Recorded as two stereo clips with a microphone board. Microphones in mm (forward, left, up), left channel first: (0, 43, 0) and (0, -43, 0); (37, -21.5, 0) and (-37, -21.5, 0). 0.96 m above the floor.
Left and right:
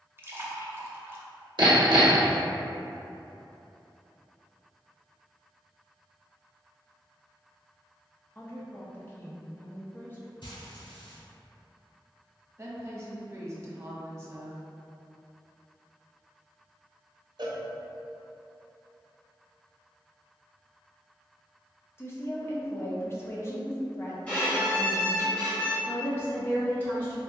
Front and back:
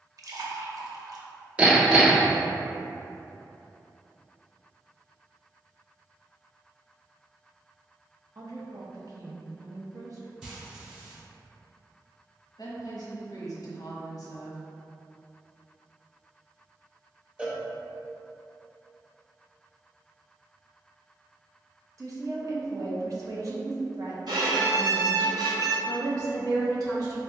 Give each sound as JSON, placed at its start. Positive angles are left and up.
{"t": 0.2, "sound": "a splash", "azimuth_deg": -150, "distance_m": 0.7}
{"t": 1.6, "sound": "hammering", "azimuth_deg": -110, "distance_m": 1.1}
{"t": 8.3, "sound": "a woman speaking", "azimuth_deg": 155, "distance_m": 1.0}
{"t": 10.4, "sound": "frying", "azimuth_deg": 105, "distance_m": 1.8}
{"t": 12.6, "sound": "a woman speaking", "azimuth_deg": -35, "distance_m": 1.1}
{"t": 17.4, "sound": "a cowbell", "azimuth_deg": -105, "distance_m": 0.7}
{"t": 22.0, "sound": "a woman speaking", "azimuth_deg": 145, "distance_m": 0.9}
{"t": 24.3, "sound": "a violin", "azimuth_deg": 165, "distance_m": 1.4}
{"t": 25.9, "sound": "a woman speaking", "azimuth_deg": 155, "distance_m": 1.5}